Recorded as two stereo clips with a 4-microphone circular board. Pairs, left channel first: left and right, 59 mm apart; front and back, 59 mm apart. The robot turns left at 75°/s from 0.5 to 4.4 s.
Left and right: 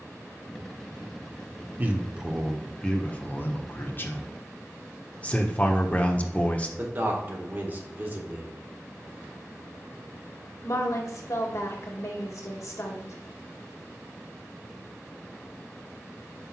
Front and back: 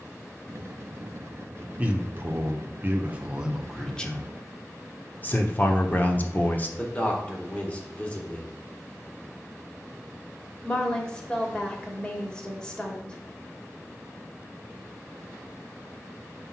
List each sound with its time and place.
1.8 s a man speaking: 125° right, 1.0 m; by 6.7 s 40° left, 1.0 m
6.8 s a man speaking: 55° right, 1.6 m
10.6 s a woman speaking: 75° left, 1.5 m